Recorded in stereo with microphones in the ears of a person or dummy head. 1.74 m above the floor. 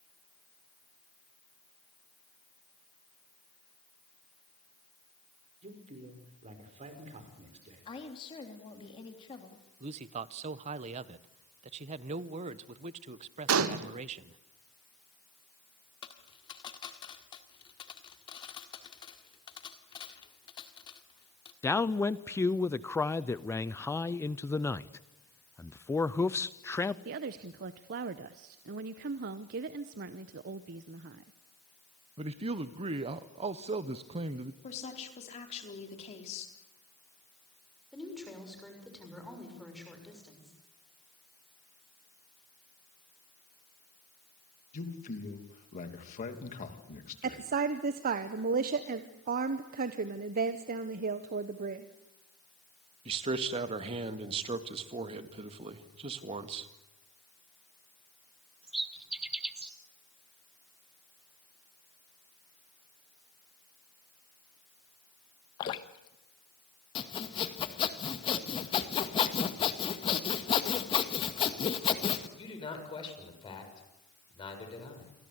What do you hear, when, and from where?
5.6 s a man speaking: 35° right (ahead or behind), 4.5 m
7.9 s a woman speaking: 30° left (ahead or behind), 3 m
9.8 s a man speaking: 35° right (ahead or behind), 1.1 m
13.5 s a gunshot: 70° right (ahead or behind), 1.6 m
16.0 s a dropped coin: 25° left (ahead or behind), 1.6 m
21.6 s a man speaking: 10° left (ahead or behind), 0.6 m
27.1 s a woman speaking: 45° right (ahead or behind), 0.8 m
32.2 s a man speaking: 30° right (ahead or behind), 1.0 m
34.6 s a woman speaking: 40° left (ahead or behind), 4.5 m
37.9 s a woman speaking: centre (ahead or behind), 6.5 m
44.7 s a man speaking: 45° left (ahead or behind), 3 m
47.2 s a woman speaking: 45° right (ahead or behind), 1.1 m
53.0 s a man speaking: 30° right (ahead or behind), 2 m
58.6 s a bird: 5° right (ahead or behind), 0.7 m
65.6 s dripping: 25° left (ahead or behind), 1.0 m
67.0 s sawing: 30° left (ahead or behind), 1.8 m
72.4 s a man speaking: 25° left (ahead or behind), 7 m